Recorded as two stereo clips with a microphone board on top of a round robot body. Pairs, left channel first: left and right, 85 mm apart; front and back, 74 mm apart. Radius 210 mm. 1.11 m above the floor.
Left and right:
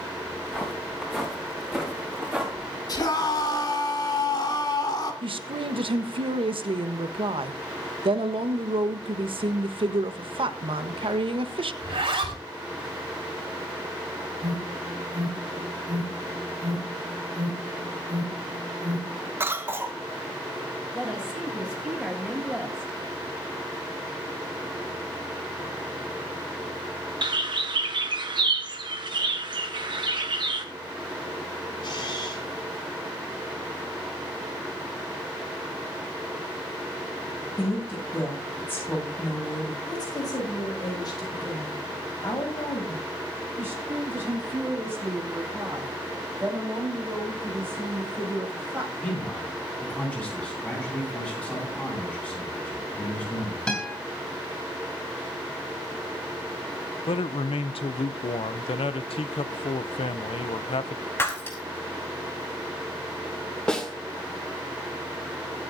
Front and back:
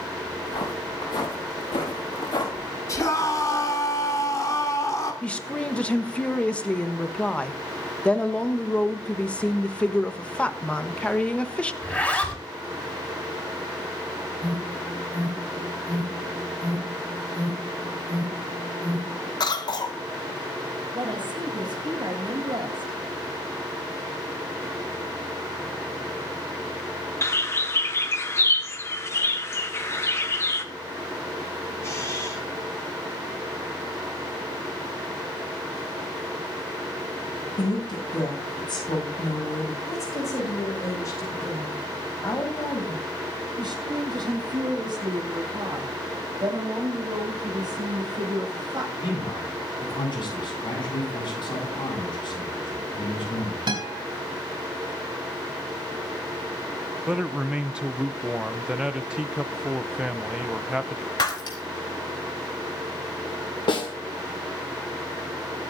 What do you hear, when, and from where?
0.3 s footsteps: 5° left, 6.5 m; by 2.8 s 10° right, 5 m
2.9 s a scream: 45° left, 4 m
5.2 s a woman speaking: 75° right, 1.4 m
11.8 s a zipper: 75° right, 4.5 m
14.4 s an alarm: 115° right, 5 m
19.4 s a cough: 25° right, 1.4 m
20.9 s a woman speaking: 170° right, 7 m
27.2 s a bird: 55° right, 1.5 m
31.8 s a camera shutter: 55° left, 4.5 m
37.6 s a woman speaking: 20° left, 8.5 m
39.9 s a woman speaking: 45° left, 8 m
43.6 s a woman speaking: 160° right, 7.5 m
49.0 s a man speaking: 15° left, 9 m
53.7 s a guitar: 170° left, 5.5 m
57.1 s a man speaking: 100° left, 0.7 m
61.2 s breaking glass: 25° left, 4 m
63.7 s a snare drum: 10° left, 1.5 m